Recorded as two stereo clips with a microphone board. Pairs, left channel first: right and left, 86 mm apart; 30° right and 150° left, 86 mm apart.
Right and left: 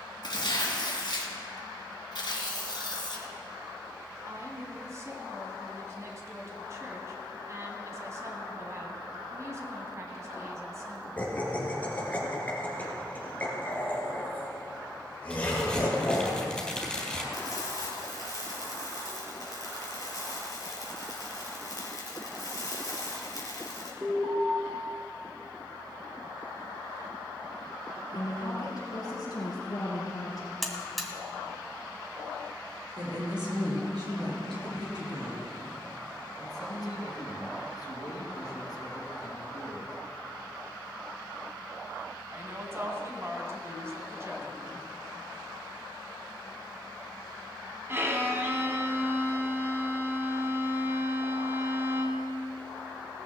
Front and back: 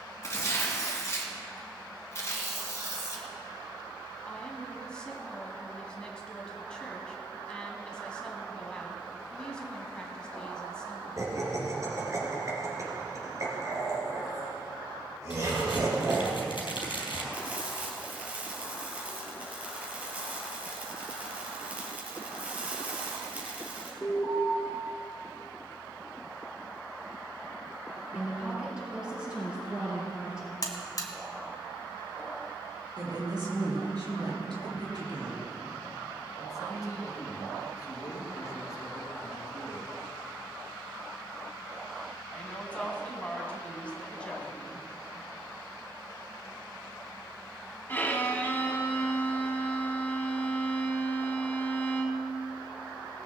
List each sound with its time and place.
0.2 s tearing paper: 80° right, 2.5 m
4.3 s a woman speaking: 45° left, 2 m
11.2 s laughter: 160° right, 4 m
15.3 s a crack: 10° right, 3.5 m
17.3 s frying: 135° right, 3 m
24.0 s an alarm: 45° left, 5 m
28.1 s a woman speaking: 130° right, 5 m
30.6 s a buzzer: straight ahead, 1.8 m
33.0 s a woman speaking: 120° left, 5 m
36.4 s a man speaking: 70° right, 2.5 m
42.3 s a woman speaking: 40° left, 2 m
47.9 s a violin: 30° left, 1.5 m